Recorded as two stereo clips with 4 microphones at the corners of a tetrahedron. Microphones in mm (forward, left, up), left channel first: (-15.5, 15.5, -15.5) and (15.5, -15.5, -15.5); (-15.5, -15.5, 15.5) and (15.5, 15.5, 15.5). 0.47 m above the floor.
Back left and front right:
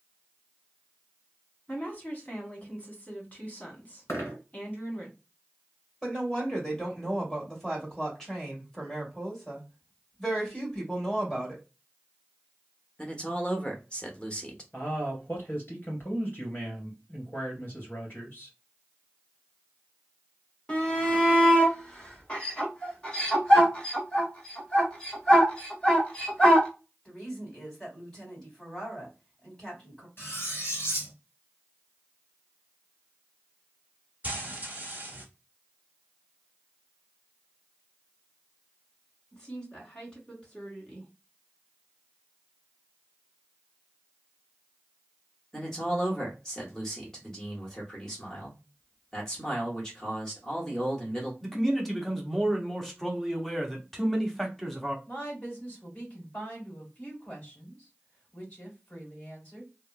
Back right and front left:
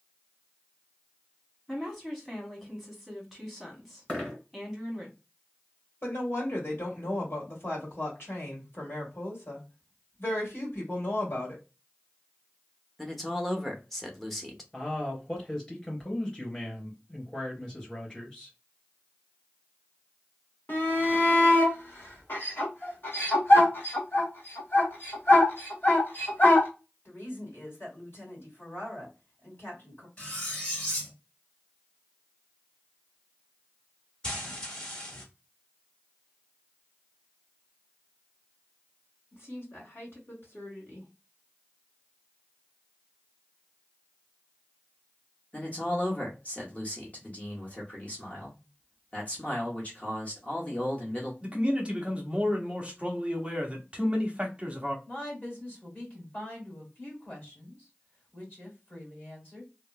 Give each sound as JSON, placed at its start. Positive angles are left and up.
{"t": 1.7, "sound": "a woman speaking", "azimuth_deg": 140, "distance_m": 1.5}
{"t": 4.1, "sound": "a dropped coin", "azimuth_deg": 155, "distance_m": 1.8}
{"t": 6.0, "sound": "a woman speaking", "azimuth_deg": -155, "distance_m": 1.9}
{"t": 13.0, "sound": "a man speaking", "azimuth_deg": 140, "distance_m": 0.7}
{"t": 14.7, "sound": "a man speaking", "azimuth_deg": 155, "distance_m": 2.0}
{"t": 20.7, "sound": "a shout", "azimuth_deg": -165, "distance_m": 1.5}
{"t": 27.1, "sound": "a woman speaking", "azimuth_deg": -155, "distance_m": 2.0}
{"t": 30.2, "sound": "cutlery clinking", "azimuth_deg": 165, "distance_m": 1.5}
{"t": 34.2, "sound": "frying", "azimuth_deg": -75, "distance_m": 1.1}
{"t": 39.3, "sound": "a woman speaking", "azimuth_deg": -155, "distance_m": 2.0}
{"t": 45.5, "sound": "a man speaking", "azimuth_deg": -155, "distance_m": 1.3}
{"t": 51.4, "sound": "a man speaking", "azimuth_deg": 55, "distance_m": 0.9}
{"t": 55.1, "sound": "a woman speaking", "azimuth_deg": 180, "distance_m": 2.0}